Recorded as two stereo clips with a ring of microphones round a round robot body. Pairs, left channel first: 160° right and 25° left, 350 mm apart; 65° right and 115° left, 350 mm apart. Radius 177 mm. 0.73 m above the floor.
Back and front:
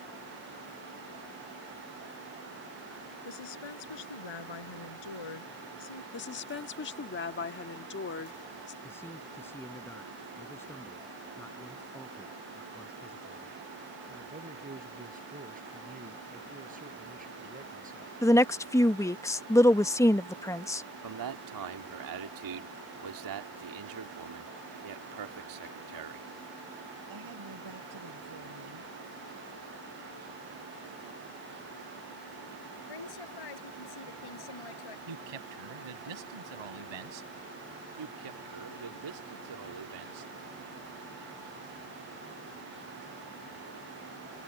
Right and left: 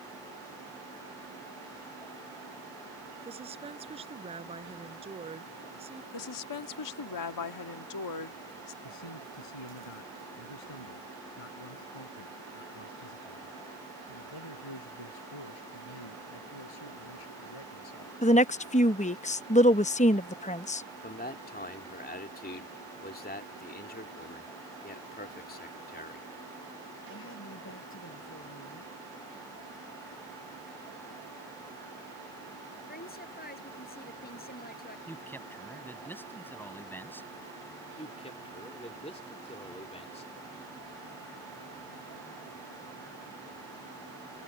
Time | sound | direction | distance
3.2 | a woman speaking | 175° right | ?
6.1 | a woman speaking | 100° right | ?
8.8 | a man speaking | 75° right | ?
14.1 | a man speaking | 45° right | ?
18.2 | a woman speaking | 90° right | ?
21.0 | a man speaking | 5° right | ?
27.1 | a woman speaking | 10° right | ?
32.9 | a woman speaking | 135° right | ?
35.1 | a man speaking | 15° left | ?
38.0 | a man speaking | 5° left | ?